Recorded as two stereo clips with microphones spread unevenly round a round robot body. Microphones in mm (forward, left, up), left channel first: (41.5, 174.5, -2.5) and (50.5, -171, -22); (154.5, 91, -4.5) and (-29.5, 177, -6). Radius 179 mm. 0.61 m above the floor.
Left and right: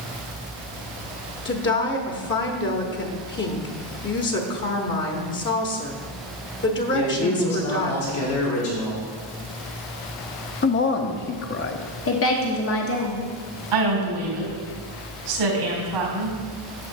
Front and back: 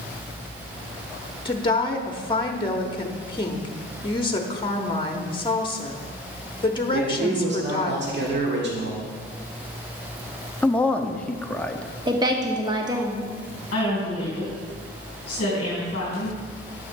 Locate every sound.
1.4 s a woman speaking: 40° left, 1.1 m
6.9 s a man speaking: 140° left, 1.6 m
10.6 s a man speaking: 55° left, 0.7 m
12.1 s a woman speaking: 100° left, 1.0 m
13.7 s a woman speaking: 95° right, 4 m